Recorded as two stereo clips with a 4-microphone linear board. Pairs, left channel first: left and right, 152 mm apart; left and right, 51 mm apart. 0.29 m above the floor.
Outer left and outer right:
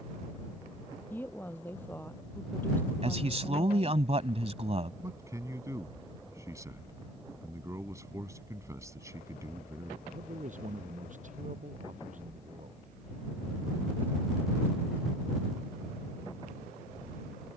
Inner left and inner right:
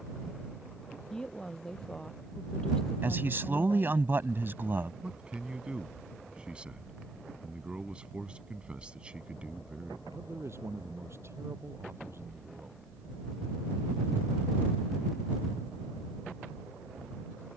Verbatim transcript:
He it was, they thought, who produced the As he slowly unbuttoned his glove. What can you do? She said, and the girl was forced to confess that she could do very well. Hitler is one of the most terrible authors in the world.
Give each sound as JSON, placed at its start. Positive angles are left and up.
{"t": 1.1, "sound": "a woman speaking", "side_deg": 15}
{"t": 3.0, "sound": "a man speaking", "side_deg": -45}
{"t": 5.0, "sound": "a man speaking", "side_deg": -20}
{"t": 10.1, "sound": "a man speaking", "side_deg": -55}